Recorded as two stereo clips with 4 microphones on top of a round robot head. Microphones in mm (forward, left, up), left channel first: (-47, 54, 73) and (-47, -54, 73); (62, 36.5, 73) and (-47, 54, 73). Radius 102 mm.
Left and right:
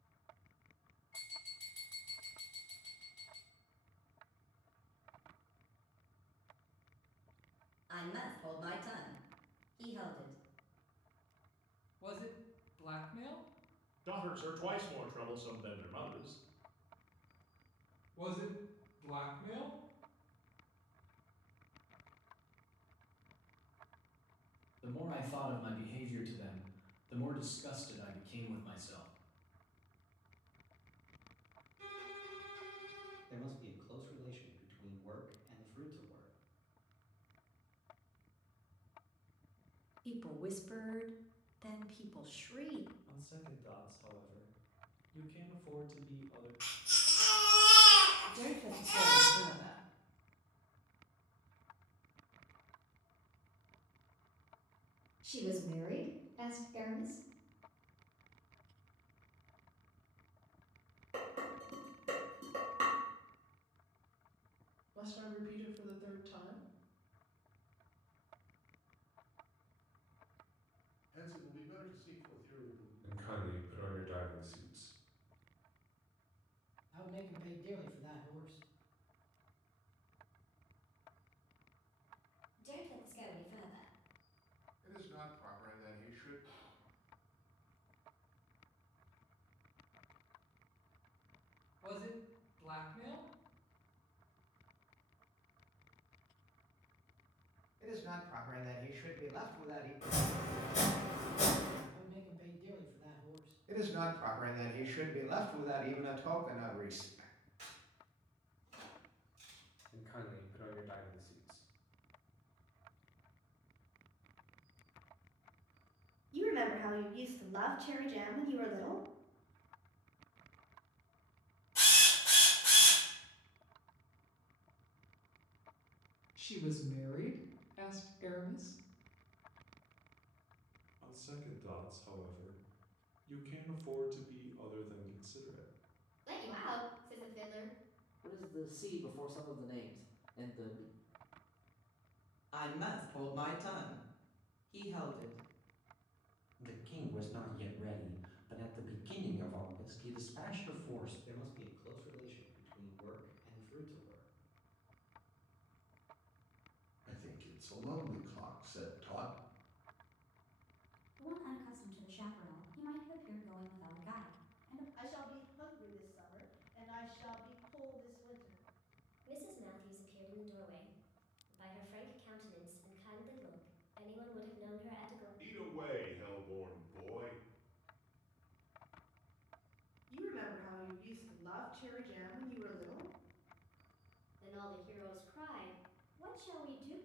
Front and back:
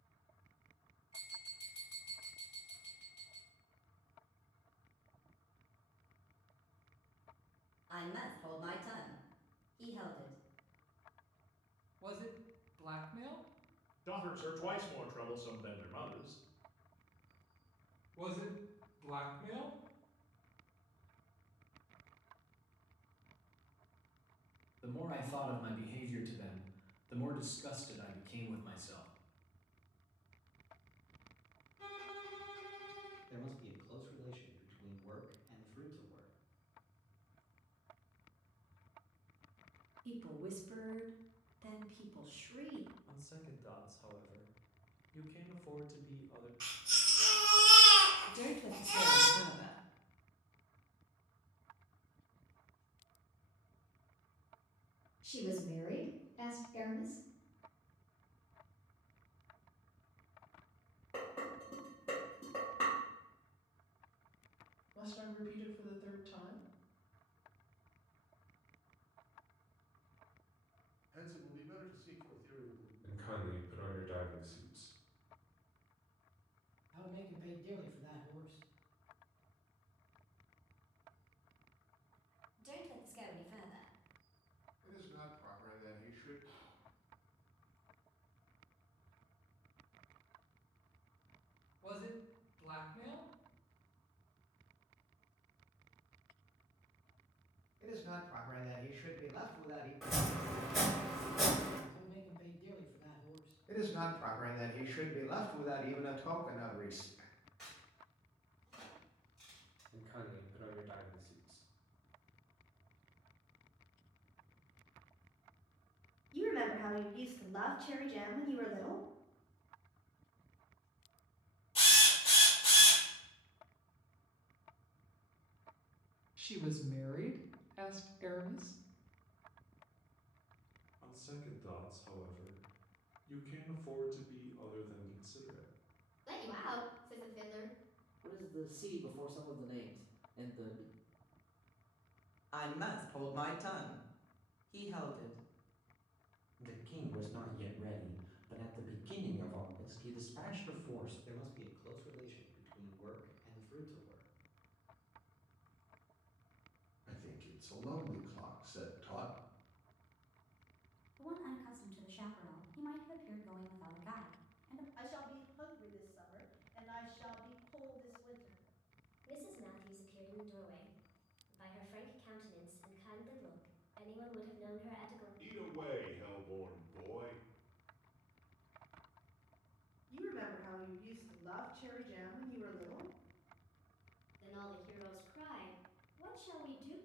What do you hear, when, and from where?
1.1 s tapping: 10° left, 2.0 m
7.9 s a woman speaking: 135° right, 1.7 m
12.0 s a man speaking: 120° left, 0.5 m
14.1 s a man speaking: 65° right, 0.6 m
18.2 s a man speaking: 85° left, 1.0 m
24.8 s a man speaking: 55° left, 1.3 m
31.8 s a violin: 80° right, 0.9 m
33.3 s a man speaking: 135° right, 1.6 m
40.0 s a woman speaking: 175° left, 0.6 m
43.1 s a man speaking: 55° left, 0.8 m
46.6 s a baby crying: 150° left, 1.0 m
48.3 s a woman speaking: 25° right, 0.5 m
55.2 s a woman speaking: 40° right, 1.0 m
61.1 s dishes clattering: 85° right, 0.9 m
65.0 s a woman speaking: 65° right, 1.2 m
71.1 s a man speaking: 110° left, 0.9 m
73.0 s a man speaking: 80° right, 1.2 m
76.9 s a man speaking: 130° right, 1.7 m
82.6 s a woman speaking: 85° left, 1.3 m
84.8 s a man speaking: 160° right, 1.7 m
86.4 s whispering: 140° right, 1.6 m
91.8 s a man speaking: 5° right, 1.4 m
97.8 s a man speaking: 140° right, 1.8 m
100.0 s chopping: 80° left, 1.2 m
101.9 s a man speaking: 50° right, 1.0 m
103.7 s a man speaking: 80° right, 0.8 m
107.6 s a crack: 95° right, 1.4 m
109.9 s a man speaking: 150° left, 0.6 m
116.3 s a woman speaking: 95° right, 0.7 m
121.8 s a drill: 20° left, 1.5 m
126.4 s a woman speaking: 95° left, 0.7 m
131.0 s a man speaking: 75° right, 0.7 m
136.3 s a woman speaking: 100° right, 1.5 m
138.2 s a man speaking: 140° left, 0.6 m
142.5 s a woman speaking: 60° left, 0.9 m
146.6 s a man speaking: 115° right, 1.9 m
151.2 s a man speaking: 50° left, 1.3 m
157.1 s a man speaking: 110° right, 1.1 m
161.2 s a woman speaking: 65° left, 1.0 m
165.0 s a woman speaking: 65° left, 0.9 m
169.3 s a woman speaking: 90° right, 1.0 m
175.4 s a man speaking: 150° right, 1.9 m
180.1 s a woman speaking: 115° right, 1.5 m
184.4 s a woman speaking: 20° right, 0.7 m